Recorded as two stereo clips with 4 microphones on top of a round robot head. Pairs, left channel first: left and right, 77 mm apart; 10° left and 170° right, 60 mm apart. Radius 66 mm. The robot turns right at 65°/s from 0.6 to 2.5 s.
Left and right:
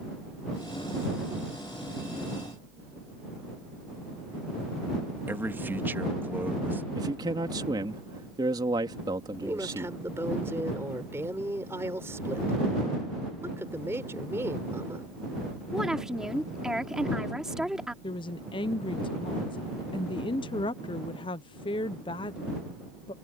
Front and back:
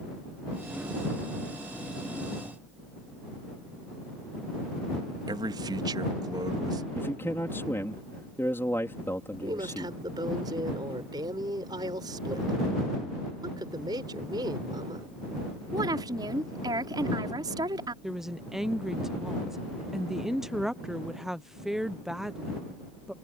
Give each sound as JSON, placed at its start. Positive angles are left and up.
{"t": 5.3, "sound": "a man speaking", "azimuth_deg": -160}
{"t": 7.0, "sound": "a man speaking", "azimuth_deg": -55}
{"t": 9.4, "sound": "a woman speaking", "azimuth_deg": -155}
{"t": 15.7, "sound": "a woman speaking", "azimuth_deg": -175}
{"t": 18.0, "sound": "a woman speaking", "azimuth_deg": 105}